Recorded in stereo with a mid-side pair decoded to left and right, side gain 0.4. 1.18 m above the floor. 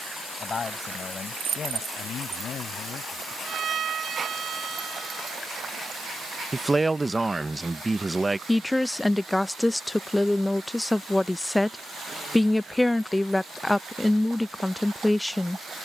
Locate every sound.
0.4 s a man speaking: 45° left; by 1.9 s 55° left
2.0 s a man speaking: 60° left
3.4 s a violin: 60° right
6.5 s a man speaking: 25° right
8.5 s a woman speaking: 10° left